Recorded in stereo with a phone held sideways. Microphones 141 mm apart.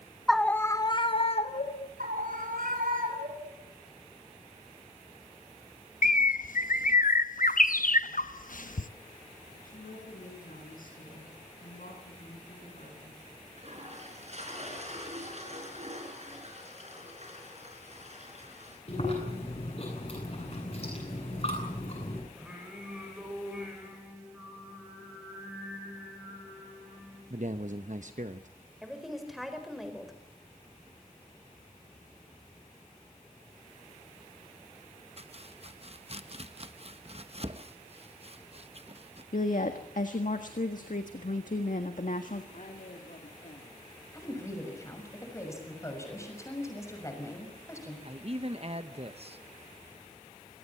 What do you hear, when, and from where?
0.3 s a scream: centre (ahead or behind), 0.7 m; by 1.9 s 55° left (ahead or behind), 1.2 m
2.0 s a scream: 75° right (ahead or behind), 6.5 m
6.0 s a bird: 70° left (ahead or behind), 0.8 m
9.6 s a woman speaking: 75° left (ahead or behind), 8.5 m
13.6 s a toilet flushing: 50° right (ahead or behind), 5 m
18.9 s chewing: 50° left (ahead or behind), 9.5 m
22.4 s singing: 5° right (ahead or behind), 9 m
27.3 s a man speaking: 60° right (ahead or behind), 0.9 m
28.8 s a woman speaking: centre (ahead or behind), 4.5 m
35.2 s chopping: 45° right (ahead or behind), 0.9 m
39.3 s a woman speaking: 70° left (ahead or behind), 1.5 m
42.5 s a woman speaking: 65° left (ahead or behind), 2.5 m
44.1 s a woman speaking: 20° left (ahead or behind), 6 m
48.0 s a man speaking: 45° right (ahead or behind), 1.2 m